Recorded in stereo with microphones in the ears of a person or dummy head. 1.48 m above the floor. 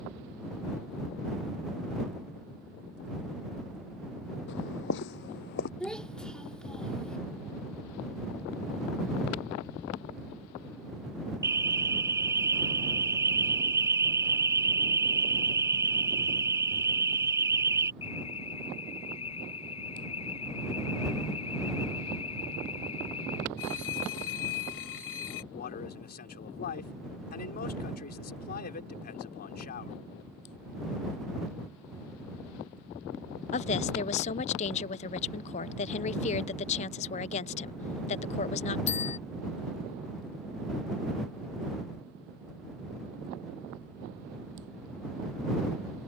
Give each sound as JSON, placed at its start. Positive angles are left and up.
{"t": 4.5, "sound": "footsteps", "side_deg": 55}
{"t": 5.8, "sound": "a child speaking", "side_deg": 5}
{"t": 11.4, "sound": "an alarm", "side_deg": -15}
{"t": 18.0, "sound": "an alarm", "side_deg": 35}
{"t": 23.6, "sound": "a phone ringing", "side_deg": 65}
{"t": 25.5, "sound": "a man speaking", "side_deg": 50}
{"t": 33.5, "sound": "a woman speaking", "side_deg": 35}
{"t": 38.9, "sound": "a bell", "side_deg": 35}